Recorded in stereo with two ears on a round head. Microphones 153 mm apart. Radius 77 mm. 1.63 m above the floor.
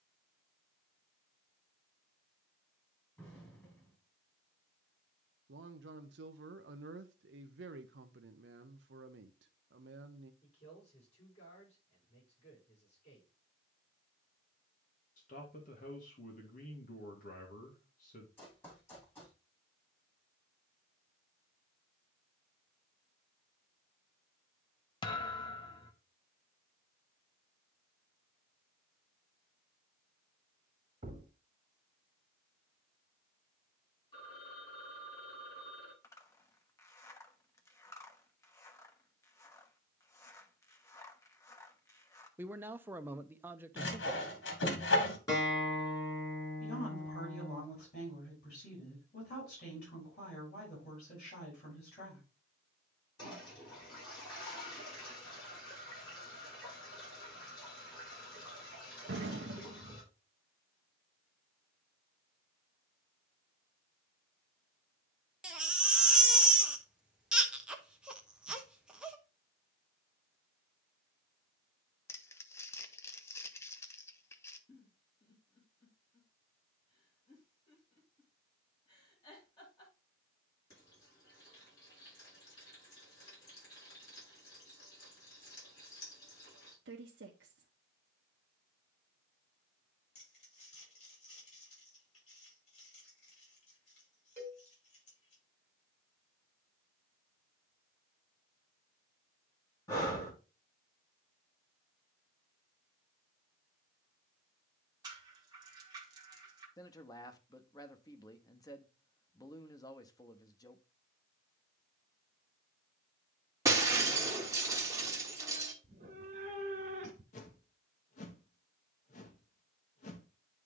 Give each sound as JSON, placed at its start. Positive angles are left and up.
{"t": 3.2, "sound": "an explosion", "side_deg": 15, "distance_m": 4.0}
{"t": 5.5, "sound": "a man speaking", "side_deg": -70, "distance_m": 0.6}
{"t": 10.4, "sound": "a man speaking", "side_deg": 35, "distance_m": 5.5}
{"t": 15.2, "sound": "a man speaking", "side_deg": 45, "distance_m": 1.8}
{"t": 18.4, "sound": "running footsteps", "side_deg": 15, "distance_m": 3.5}
{"t": 25.0, "sound": "a thud", "side_deg": 25, "distance_m": 1.0}
{"t": 31.0, "sound": "a thud", "side_deg": -35, "distance_m": 1.9}
{"t": 34.1, "sound": "a phone ringing", "side_deg": 25, "distance_m": 2.5}
{"t": 36.0, "sound": "a zipper", "side_deg": 15, "distance_m": 1.0}
{"t": 42.4, "sound": "a man speaking", "side_deg": -10, "distance_m": 0.6}
{"t": 43.8, "sound": "sawing", "side_deg": 90, "distance_m": 1.6}
{"t": 45.3, "sound": "a guitar", "side_deg": 20, "distance_m": 3.5}
{"t": 46.6, "sound": "a woman speaking", "side_deg": 45, "distance_m": 6.0}
{"t": 53.2, "sound": "a toilet flushing", "side_deg": 25, "distance_m": 4.0}
{"t": 59.1, "sound": "an explosion", "side_deg": -70, "distance_m": 0.9}
{"t": 65.4, "sound": "a baby crying", "side_deg": -5, "distance_m": 0.9}
{"t": 72.1, "sound": "crumpling", "side_deg": 15, "distance_m": 0.6}
{"t": 74.7, "sound": "a giggle", "side_deg": 25, "distance_m": 3.0}
{"t": 80.7, "sound": "frying", "side_deg": 25, "distance_m": 6.0}
{"t": 86.8, "sound": "a woman speaking", "side_deg": -75, "distance_m": 1.0}
{"t": 90.2, "sound": "crumpling", "side_deg": 40, "distance_m": 5.5}
{"t": 94.4, "sound": "a cowbell", "side_deg": 15, "distance_m": 3.0}
{"t": 99.9, "sound": "breathing", "side_deg": 20, "distance_m": 2.5}
{"t": 105.0, "sound": "a rattle", "side_deg": -25, "distance_m": 1.4}
{"t": 106.8, "sound": "a man speaking", "side_deg": 20, "distance_m": 0.9}
{"t": 113.7, "sound": "breaking glass", "side_deg": -20, "distance_m": 1.2}
{"t": 115.8, "sound": "a cat meowing", "side_deg": -40, "distance_m": 2.0}
{"t": 117.3, "sound": "a whoosh", "side_deg": 45, "distance_m": 1.1}